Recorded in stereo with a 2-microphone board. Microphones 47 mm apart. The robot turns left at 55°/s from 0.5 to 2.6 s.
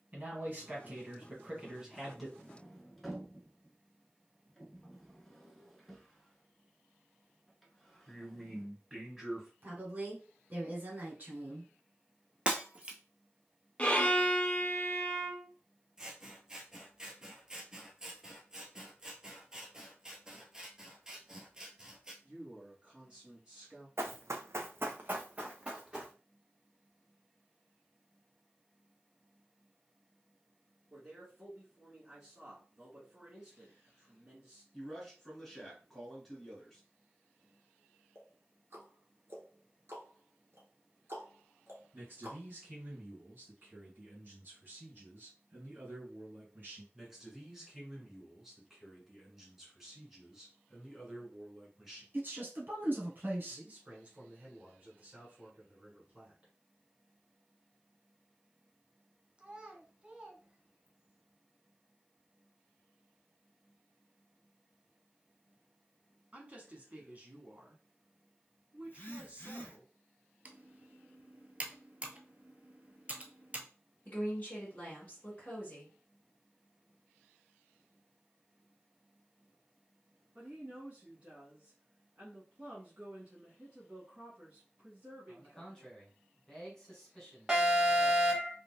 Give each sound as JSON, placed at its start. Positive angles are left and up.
{"t": 0.1, "sound": "a man speaking", "azimuth_deg": -85, "distance_m": 1.9}
{"t": 2.4, "sound": "a sliding door", "side_deg": 15, "distance_m": 0.9}
{"t": 8.1, "sound": "a man speaking", "side_deg": -10, "distance_m": 2.0}
{"t": 9.6, "sound": "a woman speaking", "side_deg": -35, "distance_m": 1.3}
{"t": 12.5, "sound": "breaking glass", "side_deg": -20, "distance_m": 0.9}
{"t": 13.8, "sound": "a violin", "side_deg": 25, "distance_m": 0.7}
{"t": 16.0, "sound": "scissors", "side_deg": -10, "distance_m": 0.8}
{"t": 22.2, "sound": "a man speaking", "side_deg": -20, "distance_m": 1.7}
{"t": 24.0, "sound": "running footsteps", "side_deg": -65, "distance_m": 0.8}
{"t": 30.9, "sound": "a man speaking", "side_deg": -15, "distance_m": 1.6}
{"t": 34.7, "sound": "a man speaking", "side_deg": 0, "distance_m": 2.0}
{"t": 38.1, "sound": "ticking", "side_deg": -55, "distance_m": 1.3}
{"t": 41.9, "sound": "a man speaking", "side_deg": -40, "distance_m": 2.5}
{"t": 46.9, "sound": "a man speaking", "side_deg": -10, "distance_m": 1.6}
{"t": 52.1, "sound": "a man speaking", "side_deg": -45, "distance_m": 1.5}
{"t": 53.5, "sound": "a man speaking", "side_deg": -30, "distance_m": 1.3}
{"t": 59.4, "sound": "a child speaking", "side_deg": -20, "distance_m": 0.9}
{"t": 66.3, "sound": "a woman speaking", "side_deg": -30, "distance_m": 1.1}
{"t": 68.8, "sound": "a phone buzzing", "side_deg": 45, "distance_m": 0.8}
{"t": 70.5, "sound": "typing on a keyboard", "side_deg": -30, "distance_m": 0.6}
{"t": 74.0, "sound": "a woman speaking", "side_deg": 30, "distance_m": 2.0}
{"t": 80.3, "sound": "a woman speaking", "side_deg": -25, "distance_m": 1.4}
{"t": 85.3, "sound": "a man speaking", "side_deg": 15, "distance_m": 1.5}
{"t": 87.5, "sound": "an alarm", "side_deg": -15, "distance_m": 1.0}